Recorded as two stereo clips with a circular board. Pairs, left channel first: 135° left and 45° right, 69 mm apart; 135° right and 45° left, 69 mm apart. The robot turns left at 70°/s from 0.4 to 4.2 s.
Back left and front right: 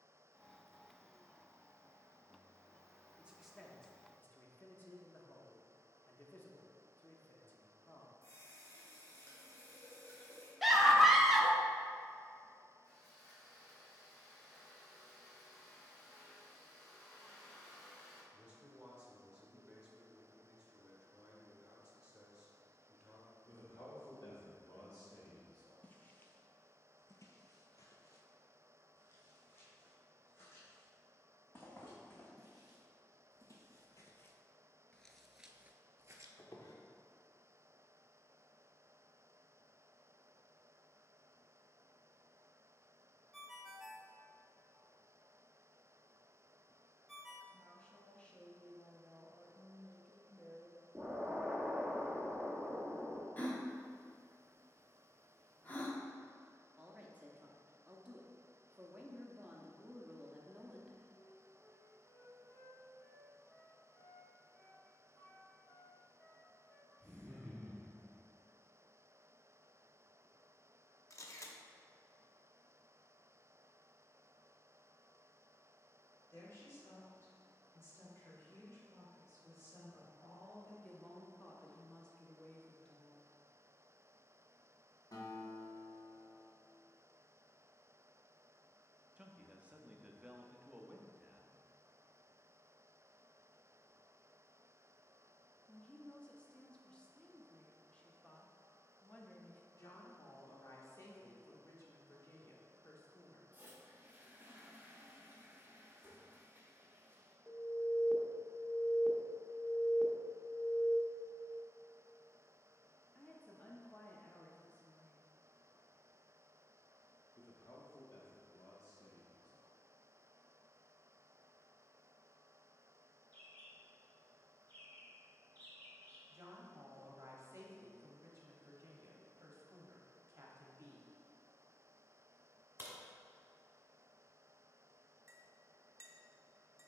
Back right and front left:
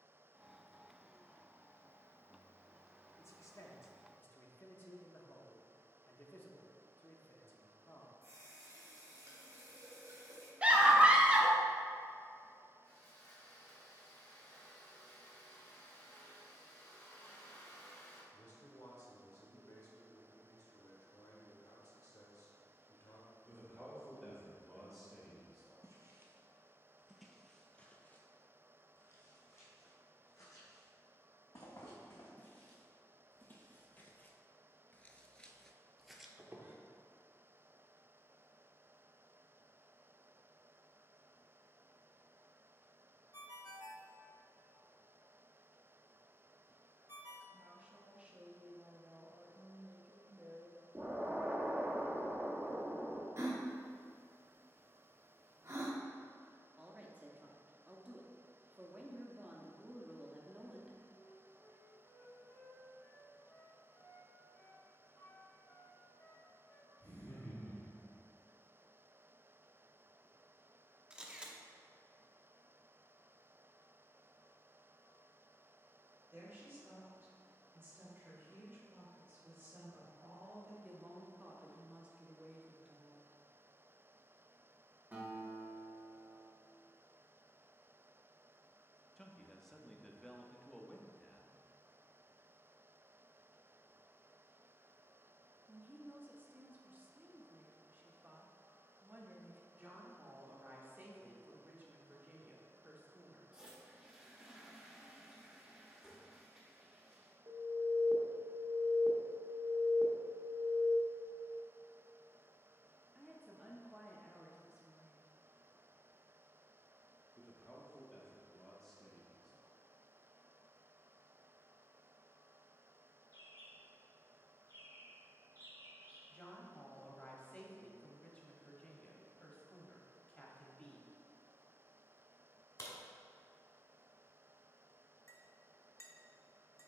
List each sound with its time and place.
3.2 s a man speaking: 110° right, 0.8 m; by 8.1 s straight behind, 0.8 m
8.2 s a running tap: 85° left, 1.5 m
10.6 s a scream: 40° left, 0.7 m
12.8 s sawing: straight behind, 2 m
18.3 s a man speaking: 115° right, 1.6 m
23.5 s a man speaking: 130° left, 1.9 m
25.8 s footsteps: 75° left, 1.0 m; by 32.3 s 165° right, 3 m
32.4 s footsteps: 160° left, 1.8 m; by 36.3 s 40° right, 0.8 m
36.4 s a squeak: 100° left, 0.7 m
43.3 s a ringtone: 135° right, 0.5 m
47.5 s a woman speaking: 90° left, 0.7 m
51.0 s an explosion: 20° left, 0.7 m
53.4 s a gasp: 75° left, 1.0 m
56.8 s a woman speaking: straight ahead, 0.7 m
61.1 s a flute: 175° right, 0.9 m
67.0 s laughter: 135° right, 1.4 m
71.1 s a camera shutter: 120° left, 0.7 m
76.3 s a woman speaking: 95° left, 2 m
80.8 s a woman speaking: 85° left, 0.8 m
85.1 s a guitar: 105° left, 1.2 m
89.2 s a man speaking: 60° right, 0.5 m
95.7 s a woman speaking: 75° left, 0.7 m
99.7 s a woman speaking: 100° left, 1.1 m
103.5 s a toilet flushing: 25° right, 0.9 m
107.5 s an alarm: 45° left, 0.7 m
113.2 s a woman speaking: 115° left, 0.6 m
117.4 s a man speaking: 145° left, 0.7 m
123.3 s a bird: 70° left, 1.4 m
126.3 s a woman speaking: 75° right, 1.0 m
132.8 s a crack: 100° right, 1.5 m
135.3 s a clink: 95° right, 0.7 m